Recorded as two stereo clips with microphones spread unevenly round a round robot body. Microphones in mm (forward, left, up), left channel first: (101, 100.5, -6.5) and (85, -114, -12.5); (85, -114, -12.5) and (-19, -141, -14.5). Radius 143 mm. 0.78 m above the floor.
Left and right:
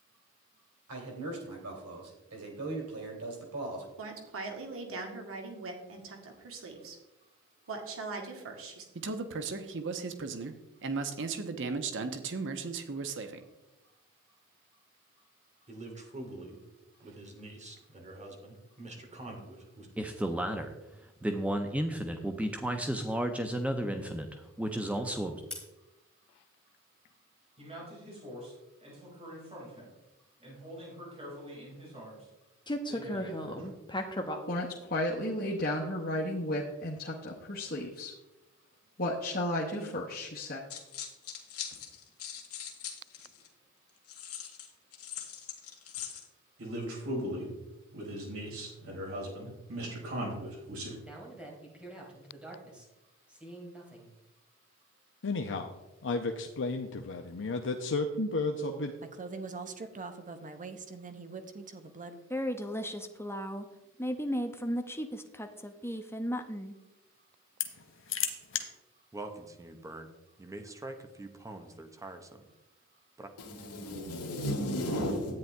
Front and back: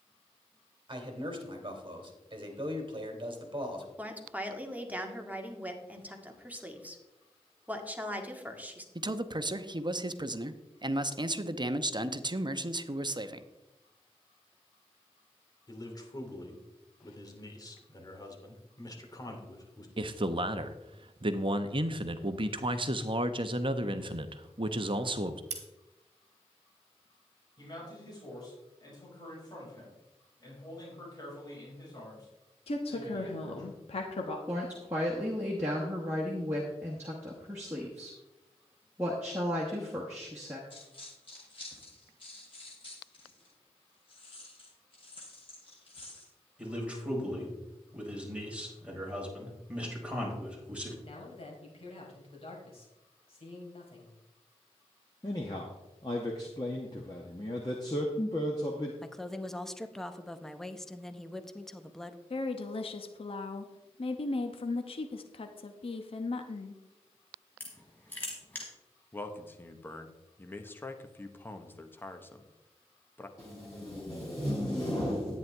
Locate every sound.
0.9 s a man speaking: 125° right, 2.5 m
4.0 s a woman speaking: 90° right, 1.9 m
8.9 s a man speaking: 125° right, 0.8 m
15.7 s a man speaking: 40° right, 2.5 m
20.0 s a man speaking: 175° right, 0.5 m
25.5 s scissors: 175° left, 1.1 m
27.6 s a man speaking: 35° right, 5 m
32.7 s a woman speaking: 20° left, 1.1 m
34.5 s a woman speaking: 125° left, 0.9 m
40.7 s a dropped coin: 85° left, 1.7 m
46.6 s a man speaking: 90° right, 5 m
51.0 s a man speaking: 10° right, 4.5 m
55.2 s a man speaking: 80° left, 0.6 m
59.0 s a woman speaking: 70° right, 0.9 m
62.3 s a woman speaking: 10° left, 0.8 m
67.6 s crushing: 90° left, 1.0 m
69.1 s a man speaking: 35° right, 1.0 m
73.4 s tape being pulled: 90° left, 1.7 m